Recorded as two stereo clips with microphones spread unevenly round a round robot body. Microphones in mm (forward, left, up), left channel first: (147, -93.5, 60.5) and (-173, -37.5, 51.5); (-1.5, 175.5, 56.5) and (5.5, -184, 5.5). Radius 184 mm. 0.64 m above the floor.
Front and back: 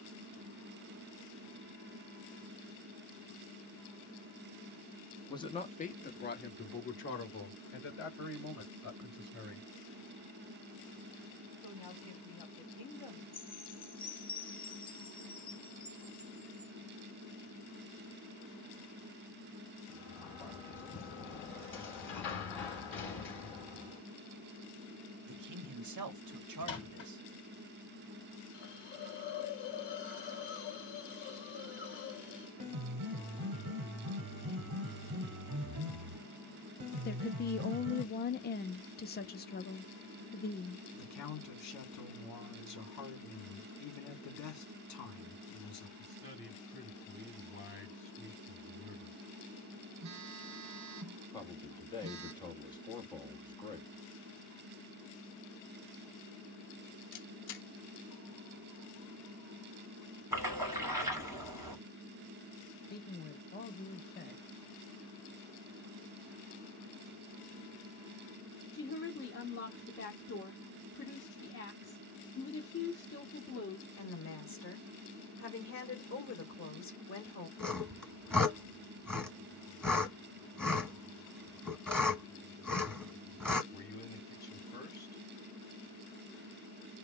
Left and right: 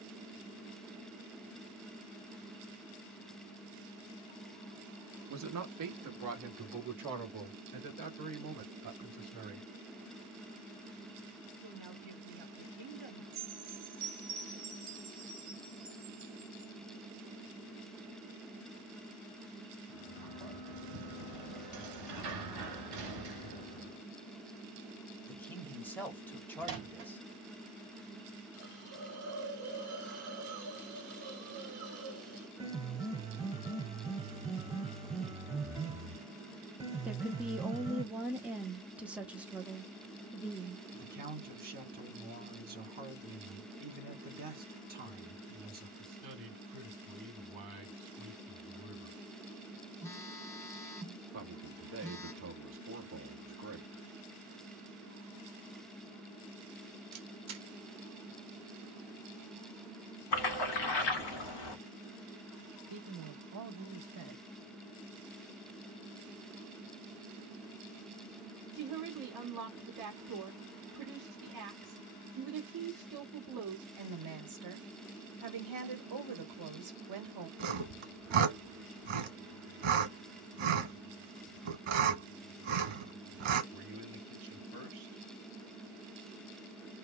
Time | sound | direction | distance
5.3 | a man speaking | 85° right | 1.1 m
11.6 | a woman speaking | 70° right | 4.5 m
13.3 | a chime | 60° right | 4 m
19.9 | a sliding door | 65° right | 3 m
25.3 | a man speaking | straight behind | 1.3 m
26.6 | a microwave | 60° right | 4.5 m
28.5 | a hiss | 60° right | 4 m
32.6 | a piano | 170° right | 1.2 m
37.0 | a woman speaking | 25° right | 0.9 m
40.9 | a man speaking | 35° right | 2 m
46.0 | a man speaking | 65° right | 5 m
50.0 | a phone buzzing | 160° left | 0.6 m
51.3 | a man speaking | 85° right | 1.3 m
57.1 | a camera shutter | 40° right | 1.1 m
60.3 | a splash | 95° left | 1.7 m
62.9 | a man speaking | 70° right | 1.0 m
68.7 | a woman speaking | 65° right | 1.9 m
74.0 | a woman speaking | 60° right | 3.5 m
77.6 | sawing | 95° right | 1.7 m
83.7 | a man speaking | 70° right | 3 m